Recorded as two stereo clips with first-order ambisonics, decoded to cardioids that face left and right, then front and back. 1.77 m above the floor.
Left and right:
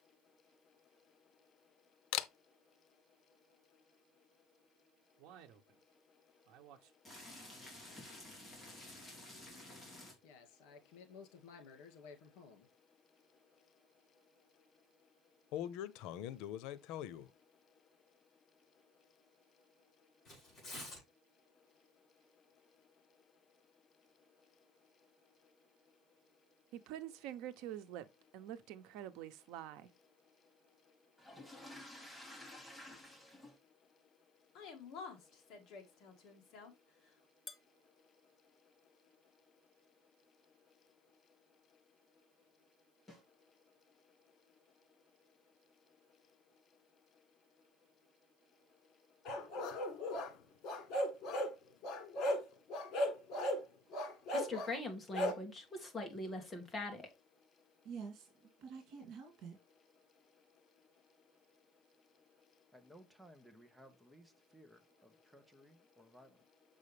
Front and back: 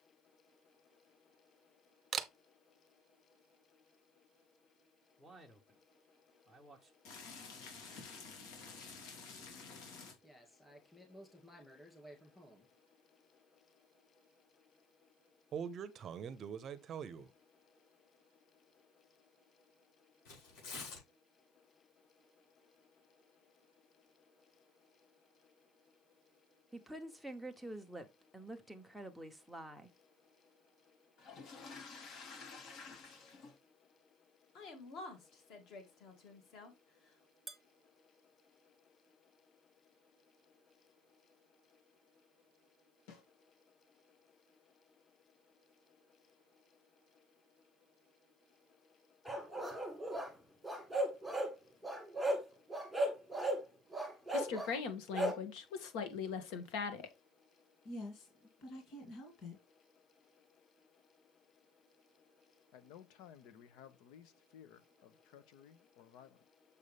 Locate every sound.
2.1 s a camera shutter: 115° left, 0.5 m
5.2 s a man speaking: 90° right, 0.8 m
7.0 s boiling: 10° left, 3 m
10.2 s a man speaking: 80° left, 2.5 m
15.5 s a man speaking: 120° left, 0.7 m
20.2 s tearing paper: 20° left, 5.5 m
26.7 s a woman speaking: 90° right, 0.8 m
31.2 s a toilet flushing: 10° left, 1.4 m
34.5 s a woman speaking: 45° left, 2.5 m
37.5 s dishes clattering: 95° left, 0.9 m
43.1 s a snare drum: 10° left, 2.5 m
49.2 s a dog barking: 90° left, 1.8 m
54.3 s a woman speaking: 15° left, 1.8 m
57.9 s a woman speaking: 50° right, 2.5 m
62.7 s a man speaking: straight ahead, 1.0 m